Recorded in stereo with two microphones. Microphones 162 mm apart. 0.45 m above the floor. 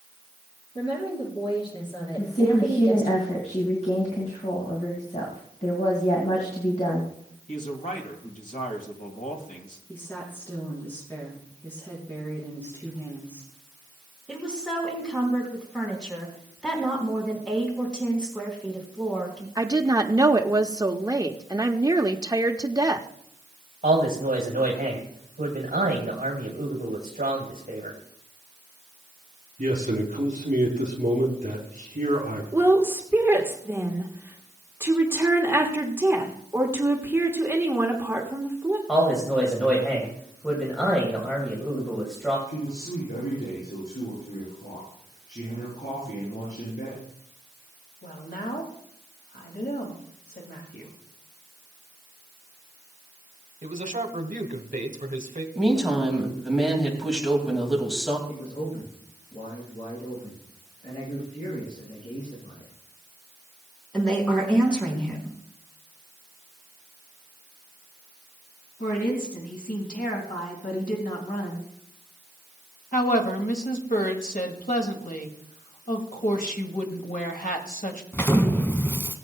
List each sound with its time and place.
0.8 s a woman speaking: 25° left (ahead or behind), 6 m
2.2 s a woman speaking: 45° left (ahead or behind), 2.5 m
7.5 s a man speaking: 55° left (ahead or behind), 2.5 m
9.9 s a woman speaking: 10° left (ahead or behind), 5.5 m
14.3 s a woman speaking: 5° left (ahead or behind), 4 m
19.6 s a woman speaking: 20° right (ahead or behind), 0.7 m
23.8 s a man speaking: 55° right (ahead or behind), 3 m
29.6 s a man speaking: 50° right (ahead or behind), 3 m
32.5 s a woman speaking: 15° right (ahead or behind), 1.5 m
38.9 s a man speaking: 5° left (ahead or behind), 3 m
42.5 s a man speaking: 70° left (ahead or behind), 7.5 m
48.0 s a woman speaking: 70° left (ahead or behind), 2.0 m
53.6 s a man speaking: 55° right (ahead or behind), 1.4 m
55.5 s a woman speaking: 5° right (ahead or behind), 3 m
58.3 s a man speaking: 55° left (ahead or behind), 5 m
63.9 s a woman speaking: 5° left (ahead or behind), 4.5 m
68.8 s a woman speaking: 60° left (ahead or behind), 3 m
72.9 s a woman speaking: 60° left (ahead or behind), 1.9 m
78.1 s an explosion: 15° left (ahead or behind), 1.1 m